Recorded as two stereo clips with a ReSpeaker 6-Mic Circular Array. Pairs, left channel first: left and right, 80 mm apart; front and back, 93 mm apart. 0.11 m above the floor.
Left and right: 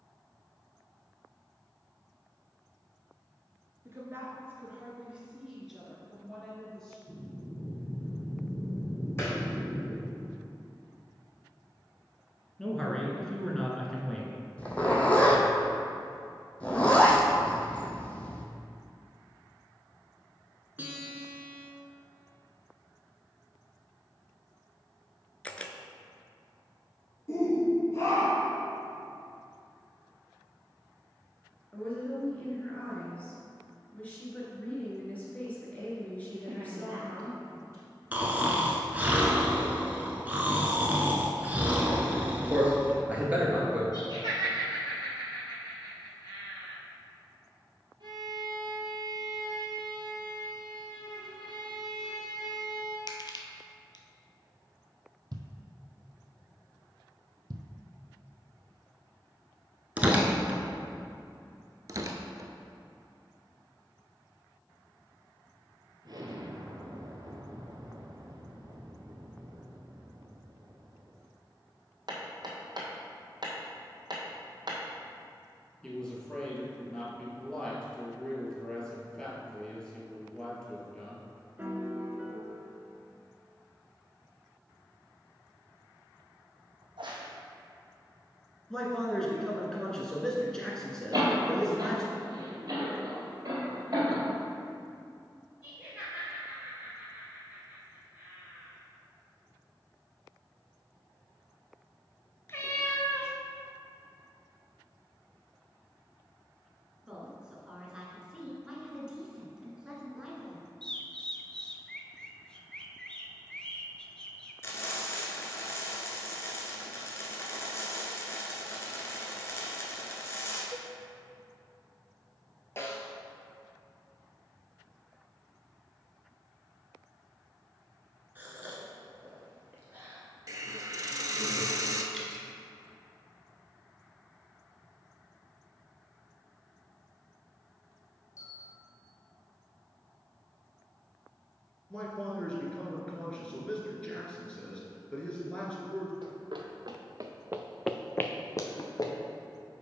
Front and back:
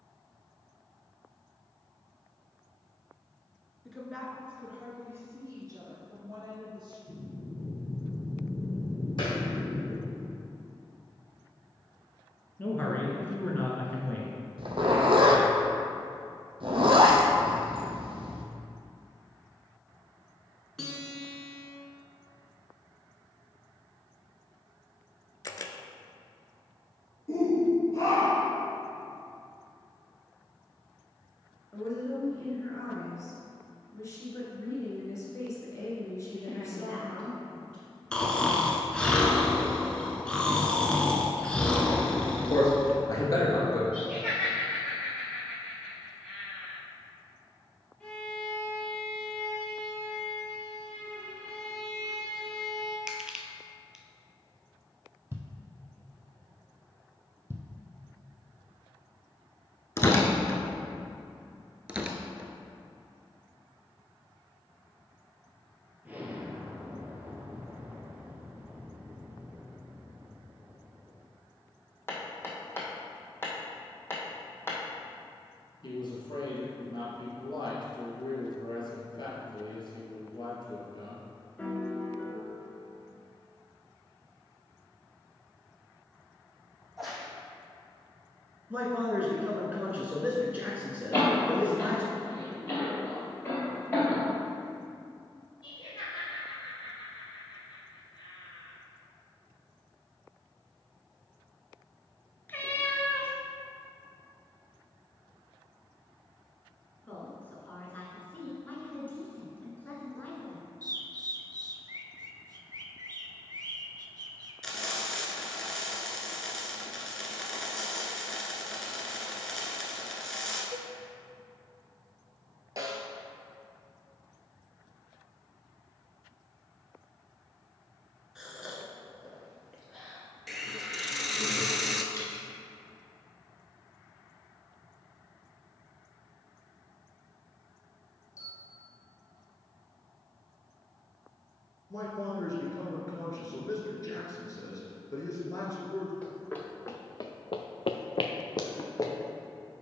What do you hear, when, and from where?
3.9 s a woman speaking: 90° right, 1.2 m; by 7.0 s 170° left, 1.7 m
7.1 s breathing: 15° left, 1.8 m
9.2 s a thud: 30° left, 1.4 m
12.6 s a man speaking: 20° left, 1.1 m
14.6 s a zipper: 165° left, 1.0 m
20.8 s a guitar: 80° right, 1.6 m
25.4 s a camera shutter: 25° left, 0.5 m
27.3 s a shout: 45° left, 2.5 m
31.7 s a woman speaking: 30° left, 1.8 m
36.3 s a woman speaking: 75° right, 1.8 m
38.1 s snoring: 60° right, 0.9 m
42.5 s a man speaking: 30° right, 1.7 m
43.9 s laughter: 105° left, 2 m
48.0 s a violin: 80° right, 2 m
53.1 s crushing: 95° left, 0.7 m
55.3 s a thud: 115° right, 0.7 m
60.0 s tearing paper: 30° right, 0.9 m
61.9 s tearing paper: 105° right, 0.6 m
66.0 s an explosion: 110° right, 0.8 m
72.1 s hammering: 65° right, 1.3 m
75.8 s a man speaking: 10° left, 1.8 m
81.6 s a piano: 55° right, 0.7 m
86.8 s a crack: 90° right, 1.4 m
88.7 s a man speaking: 160° left, 1.1 m
91.1 s a door slam: 60° right, 2.5 m
95.6 s laughter: 15° right, 1.8 m
102.5 s a cat meowing: 55° left, 0.7 m
107.0 s a woman speaking: 30° right, 1.3 m
110.8 s a bird: 165° left, 0.5 m
114.6 s frying: 80° left, 1.3 m
120.7 s a cowbell: 155° right, 0.6 m
122.8 s a snare drum: 140° left, 0.8 m
128.3 s a gasp: 105° right, 1.4 m
130.5 s a hiss: 90° right, 0.6 m
132.1 s dripping: 5° left, 1.4 m
138.4 s a bell: 45° left, 1.4 m
141.9 s a man speaking: 20° left, 1.5 m
146.2 s running footsteps: 75° right, 1.2 m; by 149.2 s 50° left, 1.2 m